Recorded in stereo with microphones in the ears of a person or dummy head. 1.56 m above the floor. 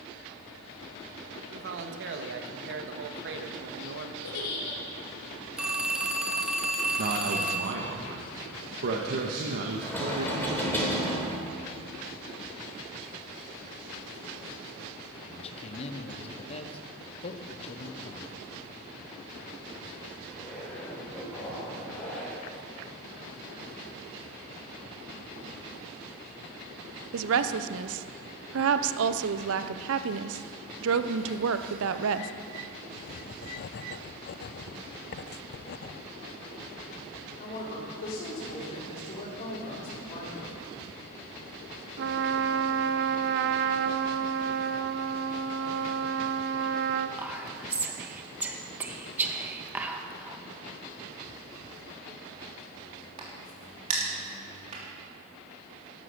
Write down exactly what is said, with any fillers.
Voluntarily, I compared the whole crater to the north. Not out of my offer. For a Terracina who's she came in, got to the bed. Oh, the children were hungry. His restlessness, perhaps also his lack of happiness, drove him to work without rest.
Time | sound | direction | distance
1.5 | a man speaking | 65° right (ahead or behind) | 1.5 m
4.2 | a giggle | 70° left (ahead or behind) | 3 m
5.6 | a phone ringing | 5° right (ahead or behind) | 0.9 m
7.0 | a man speaking | 55° right (ahead or behind) | 1.3 m
9.8 | knocking | 5° left (ahead or behind) | 4 m
15.2 | a man speaking | 35° left (ahead or behind) | 0.9 m
20.2 | a zipper | 5° left (ahead or behind) | 6.5 m
27.1 | a woman speaking | 80° right | 0.8 m
33.0 | writing | 55° left (ahead or behind) | 0.5 m
37.4 | a woman speaking | 40° left (ahead or behind) | 3.5 m
42.0 | a trumpet | 55° right (ahead or behind) | 0.6 m
47.2 | whispering | 10° right (ahead or behind) | 1.6 m
53.2 | a crack | 40° right (ahead or behind) | 3 m